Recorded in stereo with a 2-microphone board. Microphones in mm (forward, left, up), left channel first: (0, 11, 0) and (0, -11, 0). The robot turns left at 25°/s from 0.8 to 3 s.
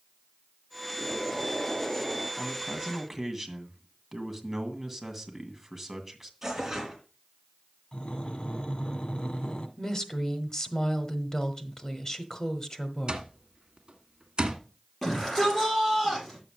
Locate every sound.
1.0 s an explosion: 75° left, 7 m; by 2.3 s 45° left, 7 m
2.4 s a man speaking: centre (ahead or behind), 2 m; by 6.3 s 10° right (ahead or behind), 2 m
6.4 s tearing paper: 10° right (ahead or behind), 3.5 m
7.9 s breathing: 50° left (ahead or behind), 1.3 m
9.8 s a woman speaking: 25° left (ahead or behind), 1.1 m
13.1 s an alarm clock: 45° right (ahead or behind), 1.7 m
15.0 s a shout: 10° left (ahead or behind), 7.5 m